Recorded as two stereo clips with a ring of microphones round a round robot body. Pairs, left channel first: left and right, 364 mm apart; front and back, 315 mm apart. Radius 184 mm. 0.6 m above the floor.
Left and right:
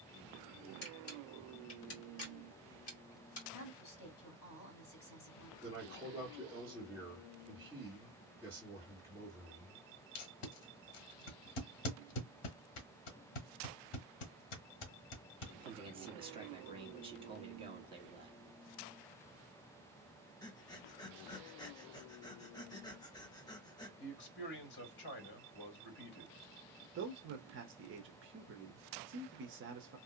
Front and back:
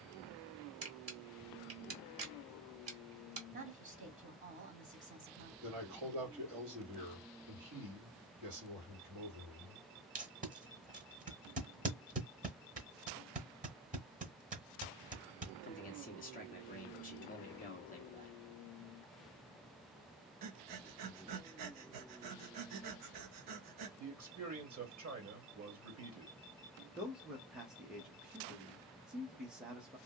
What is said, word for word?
Then I called out to Elzevir, and he, guessing what had come over me, I didn't think I'd see the strike my brain, but she told me to go and play roulette. The experience of China was repeated. Those who have passed the age of puberty seem to be satisfied.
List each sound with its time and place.
0.8 s a camera shutter: 140° left, 2 m
3.5 s a woman speaking: 140° left, 2 m
5.6 s a man speaking: 170° right, 2 m
10.2 s tape being pulled: 110° left, 1.0 m
15.6 s a man speaking: 30° right, 1.1 m
20.4 s breathing: 170° left, 0.7 m
24.0 s a man speaking: 145° left, 1.9 m
26.9 s a man speaking: 95° right, 0.8 m